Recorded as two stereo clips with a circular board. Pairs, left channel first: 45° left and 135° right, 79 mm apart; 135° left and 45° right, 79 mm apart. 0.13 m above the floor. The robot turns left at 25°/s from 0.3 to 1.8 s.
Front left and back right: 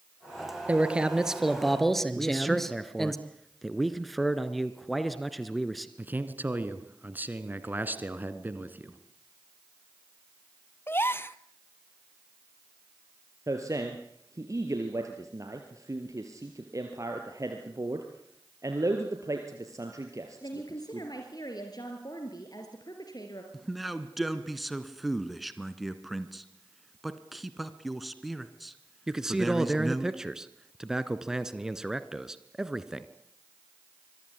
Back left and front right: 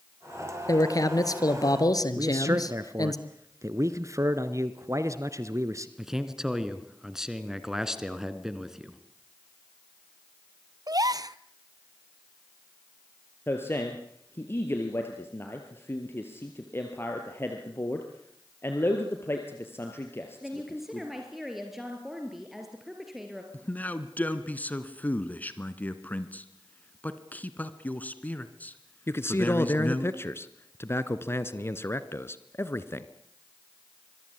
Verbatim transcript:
There were cabinets full of baubles and We assert, gems, therefore, and that we conferred on you quite as much as we received. I came to tell you, on seeing that Glassdale had been with you. So saying, he eagerly whetted his knife, assumed his seat of empire at the head of the board, and loaded the plates of his sundry guests. Then you consider my theory of John Hornby as the perpetrator of... Now don't be so foolish, my dear prince, but keep up your spirits. You can see it all there in the pictures. Tobacco plants and the insurrectos. Everything.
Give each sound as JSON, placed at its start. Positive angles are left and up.
{"t": 0.7, "sound": "a man speaking", "azimuth_deg": 160, "distance_m": 2.0}
{"t": 2.2, "sound": "a man speaking", "azimuth_deg": -45, "distance_m": 1.3}
{"t": 6.0, "sound": "a man speaking", "azimuth_deg": -120, "distance_m": 1.6}
{"t": 10.9, "sound": "a gasp", "azimuth_deg": -15, "distance_m": 0.7}
{"t": 13.5, "sound": "a man speaking", "azimuth_deg": -170, "distance_m": 2.5}
{"t": 20.4, "sound": "a woman speaking", "azimuth_deg": 40, "distance_m": 3.0}
{"t": 23.5, "sound": "a man speaking", "azimuth_deg": 140, "distance_m": 1.6}
{"t": 29.1, "sound": "a man speaking", "azimuth_deg": 150, "distance_m": 1.2}